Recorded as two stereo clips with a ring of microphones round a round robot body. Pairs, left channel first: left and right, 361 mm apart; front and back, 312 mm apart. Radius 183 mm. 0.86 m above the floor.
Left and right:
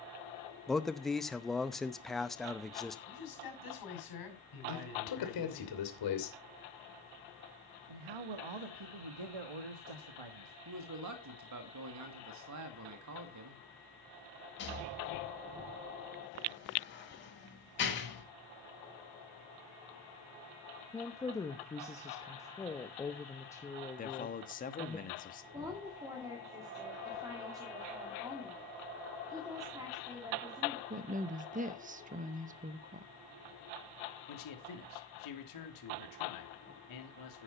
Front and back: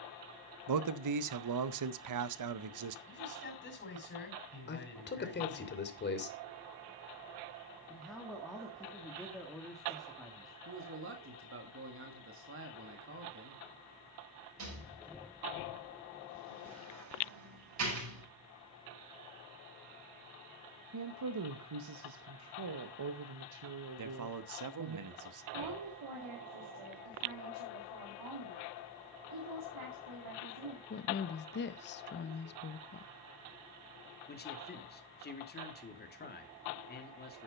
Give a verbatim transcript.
Both of these have long since passed out of existence. Please step this way, sir. I took a fancy to this place. How will all the people who give their orders justify this? He was reluctant about going onto the slab when I called him. Ham further increases his control over the material There world. followed several minutes of silence. Long before there existed a financial reform framework, people's tax-free representative. What note is this drawing his protocol? When she had finished, she returned to her tribe, and was for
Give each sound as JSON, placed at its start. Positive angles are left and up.
{"t": 0.7, "sound": "a man speaking", "azimuth_deg": 180, "distance_m": 0.7}
{"t": 3.1, "sound": "a man speaking", "azimuth_deg": 55, "distance_m": 6.0}
{"t": 4.7, "sound": "a man speaking", "azimuth_deg": 55, "distance_m": 3.0}
{"t": 7.9, "sound": "a man speaking", "azimuth_deg": -90, "distance_m": 1.4}
{"t": 10.7, "sound": "a man speaking", "azimuth_deg": -130, "distance_m": 1.6}
{"t": 14.6, "sound": "a rattle", "azimuth_deg": 150, "distance_m": 5.5}
{"t": 20.9, "sound": "a woman speaking", "azimuth_deg": 170, "distance_m": 0.9}
{"t": 24.0, "sound": "a man speaking", "azimuth_deg": 160, "distance_m": 1.3}
{"t": 25.5, "sound": "a woman speaking", "azimuth_deg": -170, "distance_m": 2.5}
{"t": 30.9, "sound": "a woman speaking", "azimuth_deg": -35, "distance_m": 0.7}
{"t": 34.3, "sound": "a man speaking", "azimuth_deg": 60, "distance_m": 2.5}